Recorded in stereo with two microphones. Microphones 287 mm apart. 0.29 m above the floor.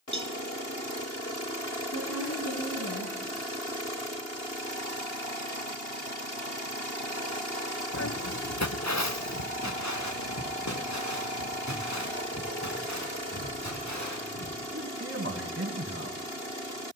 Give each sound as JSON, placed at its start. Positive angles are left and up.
{"t": 0.1, "sound": "a cowbell", "side_deg": -20, "distance_m": 1.0}
{"t": 1.9, "sound": "a woman speaking", "side_deg": 65, "distance_m": 3.5}
{"t": 7.9, "sound": "footsteps", "side_deg": 55, "distance_m": 0.5}
{"t": 14.7, "sound": "a man speaking", "side_deg": -50, "distance_m": 2.5}